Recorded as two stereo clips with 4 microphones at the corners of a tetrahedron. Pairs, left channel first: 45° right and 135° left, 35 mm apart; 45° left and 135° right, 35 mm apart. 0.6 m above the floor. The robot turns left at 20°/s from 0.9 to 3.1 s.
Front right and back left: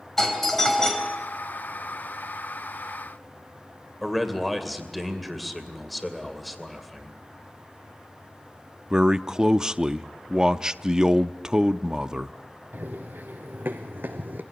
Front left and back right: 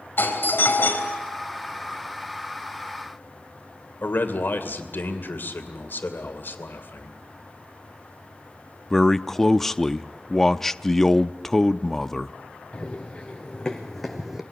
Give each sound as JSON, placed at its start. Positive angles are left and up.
{"t": 0.2, "sound": "a doorbell", "azimuth_deg": 30, "distance_m": 4.0}
{"t": 4.0, "sound": "a man speaking", "azimuth_deg": 40, "distance_m": 2.5}
{"t": 8.9, "sound": "a man speaking", "azimuth_deg": 115, "distance_m": 0.5}
{"t": 12.7, "sound": "running footsteps", "azimuth_deg": 105, "distance_m": 3.5}